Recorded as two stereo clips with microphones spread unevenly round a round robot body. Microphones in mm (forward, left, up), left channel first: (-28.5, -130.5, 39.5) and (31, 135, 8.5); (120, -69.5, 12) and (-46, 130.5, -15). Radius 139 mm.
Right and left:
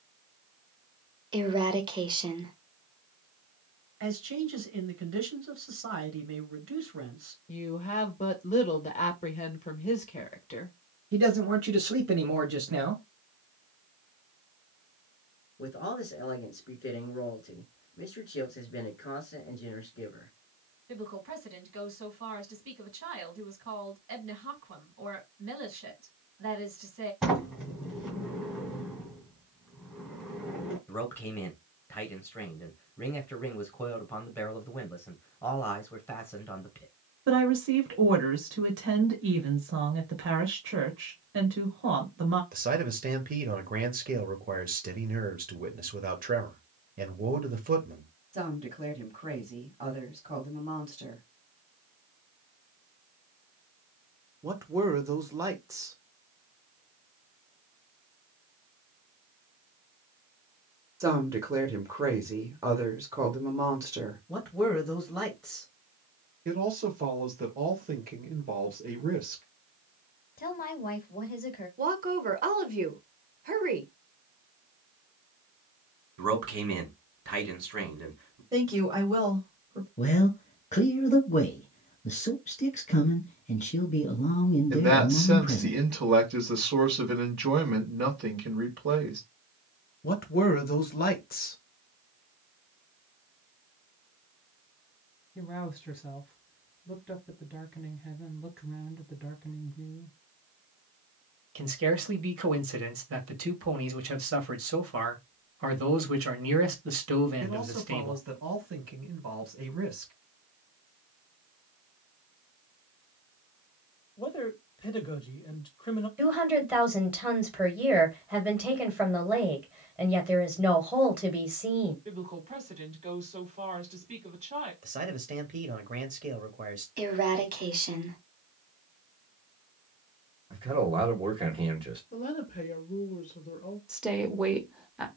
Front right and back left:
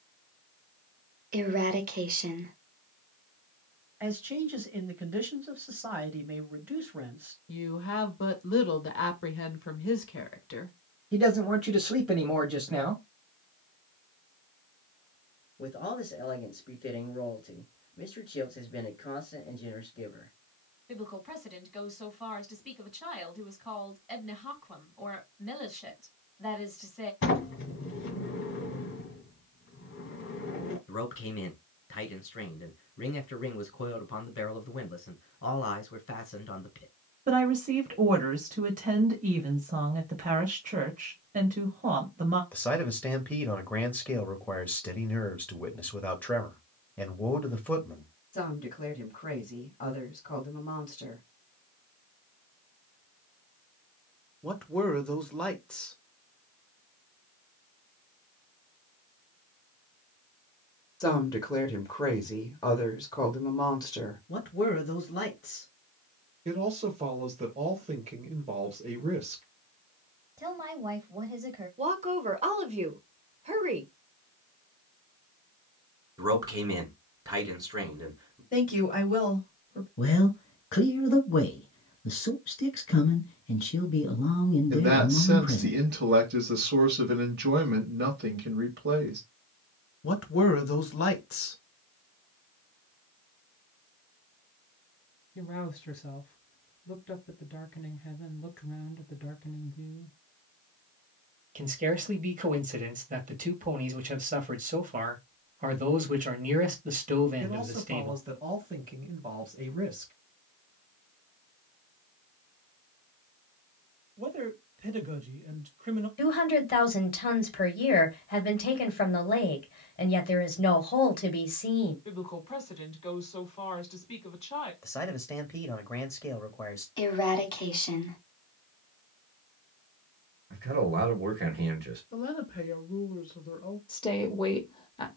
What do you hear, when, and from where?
1.3 s a woman speaking: 130° left, 0.9 m
4.0 s a man speaking: 50° left, 1.6 m
7.5 s a woman speaking: 45° right, 1.2 m
11.1 s a man speaking: 45° left, 1.7 m
15.6 s a man speaking: 90° right, 1.6 m
20.9 s a woman speaking: 40° left, 2.5 m
27.2 s a sliding door: 10° right, 1.9 m
30.9 s a man speaking: 20° right, 1.7 m
37.3 s a woman speaking: 85° left, 1.3 m
42.5 s a man speaking: 35° left, 1.2 m
48.3 s a woman speaking: 10° left, 1.9 m
54.4 s a man speaking: 45° left, 1.0 m
61.0 s a woman speaking: 20° left, 1.3 m
64.3 s a man speaking: 10° right, 2.5 m
66.5 s a man speaking: 90° left, 1.4 m
70.4 s a woman speaking: 160° right, 1.2 m
71.8 s a woman speaking: 90° left, 1.0 m
76.2 s a man speaking: 55° left, 2.5 m
78.5 s a woman speaking: 5° left, 2 m
80.0 s a man speaking: 45° right, 1.5 m
84.7 s a man speaking: 105° left, 1.7 m
90.0 s a man speaking: 55° right, 1.2 m
95.3 s a woman speaking: 10° right, 2.5 m
101.5 s a man speaking: 80° left, 1.8 m
107.4 s a man speaking: 60° left, 2.5 m
114.2 s a man speaking: straight behind, 1.2 m
116.2 s a woman speaking: straight ahead, 2 m
122.0 s a woman speaking: 15° left, 2.5 m
124.8 s a man speaking: 30° left, 1.5 m
127.0 s a woman speaking: 25° left, 2.5 m
130.5 s a man speaking: 135° left, 1.6 m
132.1 s a woman speaking: 65° right, 1.2 m
133.9 s a woman speaking: 10° left, 1.0 m